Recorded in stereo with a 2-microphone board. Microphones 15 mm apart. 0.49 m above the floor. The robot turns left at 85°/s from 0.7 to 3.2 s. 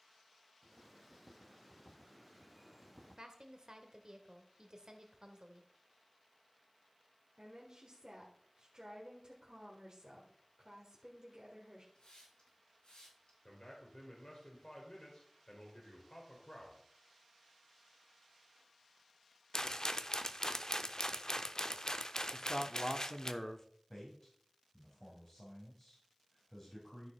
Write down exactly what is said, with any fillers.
Grasping the side of the vehicle, he descended clumsily. And then she sat, striving to calm herself, clasping together her... Come back with him in less than five minutes, and we'll give you half a crown. Scott lost a nerve. Fate, in the form of science, has decreed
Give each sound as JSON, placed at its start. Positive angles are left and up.
{"t": 3.2, "sound": "a woman speaking", "side_deg": -50, "distance_m": 1.4}
{"t": 7.4, "sound": "a woman speaking", "side_deg": -50, "distance_m": 1.8}
{"t": 11.9, "sound": "a hiss", "side_deg": 75, "distance_m": 5.0}
{"t": 13.4, "sound": "a man speaking", "side_deg": 60, "distance_m": 2.0}
{"t": 19.5, "sound": "a rattle", "side_deg": 45, "distance_m": 0.6}
{"t": 22.3, "sound": "a man speaking", "side_deg": 25, "distance_m": 0.8}
{"t": 23.9, "sound": "a man speaking", "side_deg": 45, "distance_m": 2.5}